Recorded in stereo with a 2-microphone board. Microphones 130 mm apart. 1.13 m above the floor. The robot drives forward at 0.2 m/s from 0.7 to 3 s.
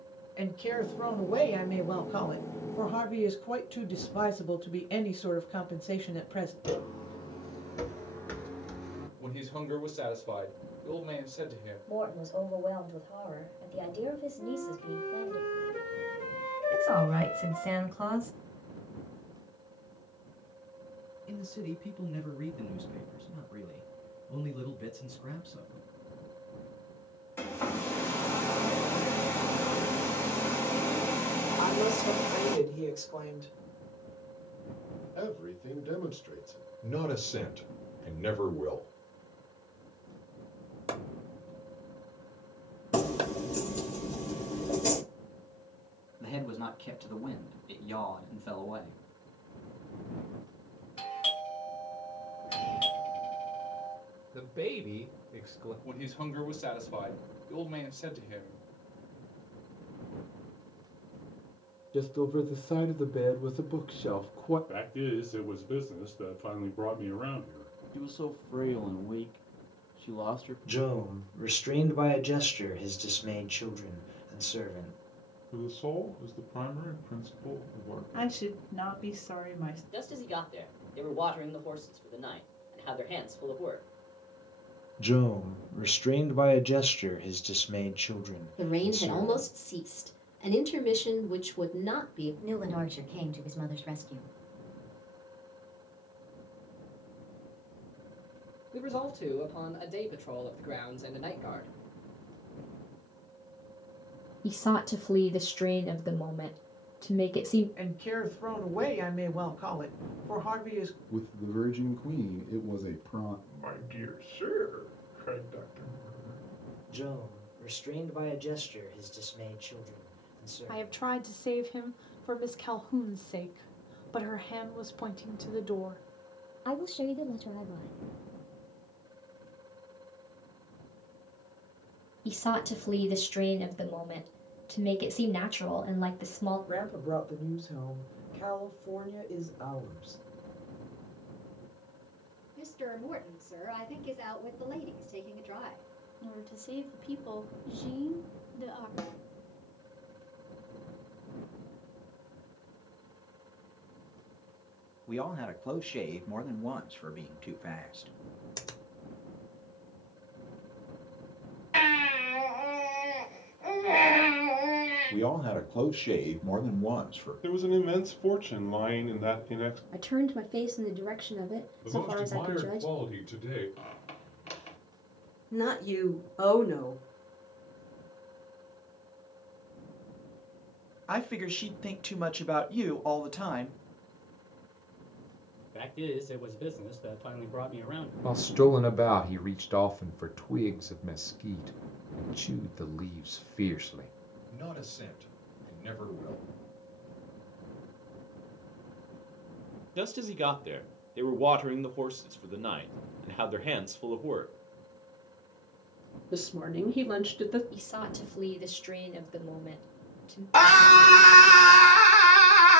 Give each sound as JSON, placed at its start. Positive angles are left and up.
{"t": 0.4, "sound": "a woman speaking", "side_deg": 35, "distance_m": 1.4}
{"t": 6.6, "sound": "footsteps", "side_deg": 35, "distance_m": 1.8}
{"t": 9.2, "sound": "a man speaking", "side_deg": 55, "distance_m": 2.5}
{"t": 11.9, "sound": "a woman speaking", "side_deg": 50, "distance_m": 3.0}
{"t": 14.4, "sound": "a flute", "side_deg": 75, "distance_m": 1.6}
{"t": 16.7, "sound": "a woman speaking", "side_deg": -10, "distance_m": 1.4}
{"t": 21.3, "sound": "a man speaking", "side_deg": 80, "distance_m": 3.0}
{"t": 27.4, "sound": "a hair dryer", "side_deg": 20, "distance_m": 0.8}
{"t": 31.6, "sound": "a woman speaking", "side_deg": 65, "distance_m": 2.5}
{"t": 35.1, "sound": "a man speaking", "side_deg": 65, "distance_m": 2.0}
{"t": 36.8, "sound": "a man speaking", "side_deg": 60, "distance_m": 1.9}
{"t": 40.9, "sound": "chopping", "side_deg": -50, "distance_m": 0.9}
{"t": 42.9, "sound": "keys jangling", "side_deg": 70, "distance_m": 1.5}
{"t": 46.2, "sound": "a man speaking", "side_deg": 55, "distance_m": 1.5}
{"t": 51.0, "sound": "a doorbell", "side_deg": 45, "distance_m": 1.7}
{"t": 54.3, "sound": "a man speaking", "side_deg": -25, "distance_m": 0.6}
{"t": 55.8, "sound": "a man speaking", "side_deg": 85, "distance_m": 1.3}
{"t": 61.9, "sound": "a man speaking", "side_deg": 45, "distance_m": 0.8}
{"t": 64.7, "sound": "a man speaking", "side_deg": 50, "distance_m": 1.2}
{"t": 67.9, "sound": "a man speaking", "side_deg": 40, "distance_m": 0.6}
{"t": 70.7, "sound": "a man speaking", "side_deg": 65, "distance_m": 1.2}
{"t": 75.5, "sound": "a man speaking", "side_deg": 65, "distance_m": 0.7}
{"t": 78.1, "sound": "a woman speaking", "side_deg": 85, "distance_m": 1.1}
{"t": 79.9, "sound": "a man speaking", "side_deg": 70, "distance_m": 2.5}
{"t": 85.0, "sound": "a man speaking", "side_deg": 55, "distance_m": 0.6}
{"t": 88.6, "sound": "a woman speaking", "side_deg": 55, "distance_m": 1.1}
{"t": 92.4, "sound": "a woman speaking", "side_deg": -15, "distance_m": 1.0}
{"t": 98.7, "sound": "a man speaking", "side_deg": 60, "distance_m": 1.8}
{"t": 104.4, "sound": "a woman speaking", "side_deg": 25, "distance_m": 0.5}
{"t": 107.8, "sound": "a woman speaking", "side_deg": 10, "distance_m": 1.1}
{"t": 111.1, "sound": "a man speaking", "side_deg": 45, "distance_m": 1.7}
{"t": 113.5, "sound": "a man speaking", "side_deg": 75, "distance_m": 3.0}
{"t": 116.9, "sound": "a man speaking", "side_deg": 60, "distance_m": 2.5}
{"t": 120.7, "sound": "a woman speaking", "side_deg": 35, "distance_m": 0.5}
{"t": 126.7, "sound": "a woman speaking", "side_deg": 45, "distance_m": 0.6}
{"t": 132.2, "sound": "a woman speaking", "side_deg": 55, "distance_m": 1.4}
{"t": 136.7, "sound": "a woman speaking", "side_deg": 50, "distance_m": 1.9}
{"t": 142.6, "sound": "a woman speaking", "side_deg": 55, "distance_m": 2.5}
{"t": 146.2, "sound": "a woman speaking", "side_deg": 45, "distance_m": 0.7}
{"t": 149.0, "sound": "a snare drum", "side_deg": 25, "distance_m": 0.5}
{"t": 155.1, "sound": "a man speaking", "side_deg": 10, "distance_m": 0.6}
{"t": 158.6, "sound": "a finger snap", "side_deg": 30, "distance_m": 0.5}
{"t": 161.7, "sound": "a baby crying", "side_deg": 80, "distance_m": 2.0}
{"t": 165.1, "sound": "a man speaking", "side_deg": 45, "distance_m": 0.9}
{"t": 167.4, "sound": "a man speaking", "side_deg": 70, "distance_m": 0.8}
{"t": 169.9, "sound": "a woman speaking", "side_deg": -35, "distance_m": 0.7}
{"t": 171.8, "sound": "a man speaking", "side_deg": 70, "distance_m": 1.8}
{"t": 173.8, "sound": "a squeak", "side_deg": 60, "distance_m": 1.8}
{"t": 175.5, "sound": "a woman speaking", "side_deg": 25, "distance_m": 1.0}
{"t": 181.1, "sound": "a man speaking", "side_deg": 10, "distance_m": 0.8}
{"t": 185.7, "sound": "a man speaking", "side_deg": 55, "distance_m": 1.0}
{"t": 188.2, "sound": "a man speaking", "side_deg": 25, "distance_m": 0.6}
{"t": 194.5, "sound": "a man speaking", "side_deg": 70, "distance_m": 1.7}
{"t": 200.0, "sound": "a man speaking", "side_deg": -70, "distance_m": 0.5}
{"t": 206.3, "sound": "a woman speaking", "side_deg": -5, "distance_m": 1.0}
{"t": 207.7, "sound": "a woman speaking", "side_deg": 80, "distance_m": 1.5}
{"t": 210.5, "sound": "a scream", "side_deg": 65, "distance_m": 0.9}